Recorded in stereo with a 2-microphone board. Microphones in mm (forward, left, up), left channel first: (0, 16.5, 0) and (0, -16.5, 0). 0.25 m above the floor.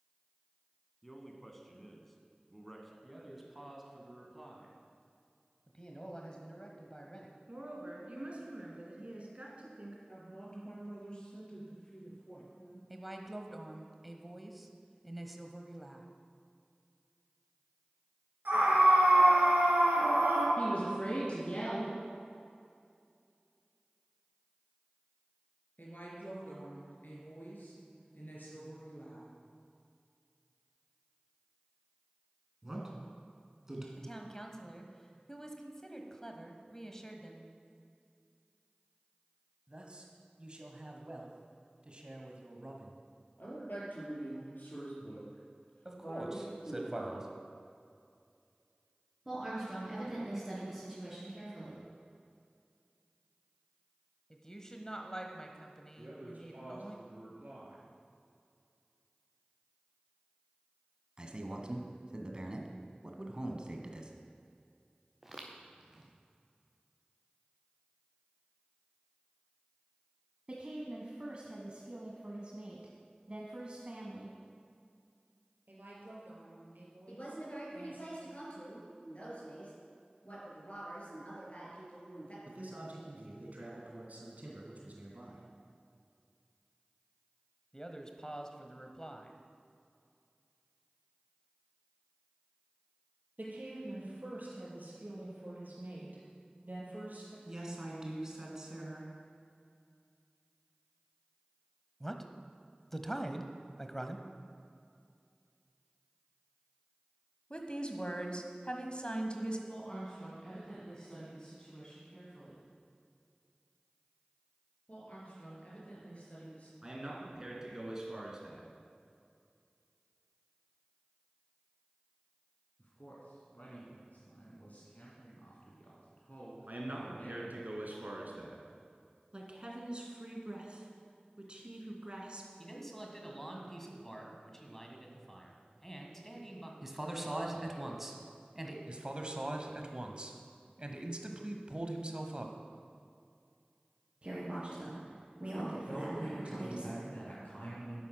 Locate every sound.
1.0 s a man speaking: 5° left (ahead or behind), 1.9 m
3.0 s a man speaking: centre (ahead or behind), 2 m
5.7 s a man speaking: 30° left (ahead or behind), 1.2 m
7.5 s a woman speaking: 45° right (ahead or behind), 2.5 m
10.1 s a woman speaking: 30° left (ahead or behind), 5 m
12.9 s a woman speaking: centre (ahead or behind), 1.0 m
18.4 s a scream: 70° right (ahead or behind), 4 m
20.6 s a woman speaking: 40° left (ahead or behind), 2.5 m
25.8 s a woman speaking: 75° left (ahead or behind), 3.5 m
32.6 s a man speaking: 15° right (ahead or behind), 3 m
34.0 s a woman speaking: 15° left (ahead or behind), 1.4 m
39.7 s a man speaking: 35° right (ahead or behind), 1.8 m
43.4 s a man speaking: 70° left (ahead or behind), 5.5 m
45.9 s a man speaking: 20° right (ahead or behind), 1.6 m
49.2 s a woman speaking: 5° right (ahead or behind), 4 m
54.3 s a woman speaking: 20° left (ahead or behind), 1.0 m
56.0 s a man speaking: 60° right (ahead or behind), 4 m
61.2 s a man speaking: 30° right (ahead or behind), 1.7 m
65.2 s footsteps: 10° right (ahead or behind), 2.5 m
70.5 s a woman speaking: 35° right (ahead or behind), 1.5 m
75.7 s a woman speaking: 75° right (ahead or behind), 5 m
77.1 s a woman speaking: 45° left (ahead or behind), 5.5 m
82.5 s a man speaking: 50° right (ahead or behind), 2.5 m
87.7 s a man speaking: 20° left (ahead or behind), 1.1 m
93.4 s a woman speaking: 60° right (ahead or behind), 5 m
97.5 s a woman speaking: 20° right (ahead or behind), 3 m
102.0 s a man speaking: 10° left (ahead or behind), 1.0 m
107.5 s a woman speaking: 35° left (ahead or behind), 1.5 m
109.7 s a woman speaking: 25° left (ahead or behind), 2.5 m
114.9 s a woman speaking: 45° left (ahead or behind), 4.5 m
116.8 s a man speaking: 15° right (ahead or behind), 3 m
122.8 s a man speaking: 55° left (ahead or behind), 2.5 m
126.7 s a man speaking: 65° right (ahead or behind), 2.5 m
129.3 s a woman speaking: 35° right (ahead or behind), 2.5 m
132.6 s a man speaking: 10° left (ahead or behind), 2 m
136.8 s a man speaking: 10° right (ahead or behind), 1.8 m
138.9 s a man speaking: 35° right (ahead or behind), 1.3 m
144.2 s a woman speaking: 40° right (ahead or behind), 4 m
145.8 s a man speaking: 65° left (ahead or behind), 5.5 m